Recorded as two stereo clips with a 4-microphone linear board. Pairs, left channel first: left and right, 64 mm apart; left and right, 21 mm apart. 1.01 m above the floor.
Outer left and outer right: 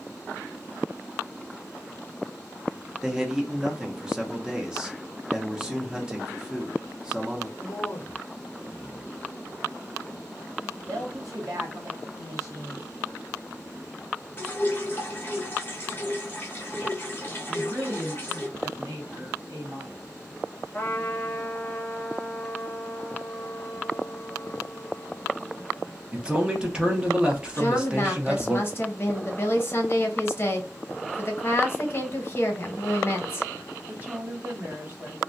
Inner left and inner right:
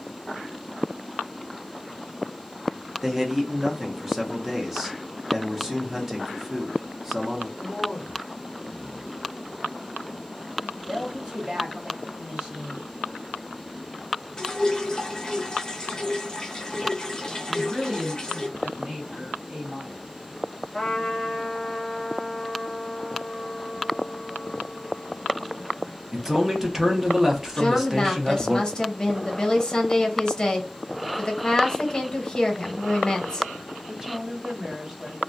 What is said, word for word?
They had eaten nothing for several days, and were soon hunting for food. Someone... More. They'll get you back on the machine. It really is made for A minor. It's only to turn to the left from John the station Baptist at must have been the Billy Sunday of his day, for the crowds that came to hear him were immense. The tone of the mirrors went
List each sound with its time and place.
3.0 s a man speaking: 10° right (ahead or behind), 0.6 m
7.6 s a man speaking: 50° left (ahead or behind), 0.6 m
10.9 s a woman speaking: 60° right (ahead or behind), 1.5 m
14.4 s dripping: 35° left (ahead or behind), 0.7 m
17.5 s a woman speaking: 60° right (ahead or behind), 1.5 m
20.7 s a trumpet: 20° left (ahead or behind), 0.8 m
26.1 s a man speaking: 15° right (ahead or behind), 0.7 m
27.6 s a woman speaking: 40° left (ahead or behind), 0.9 m
33.9 s a woman speaking: 30° right (ahead or behind), 0.9 m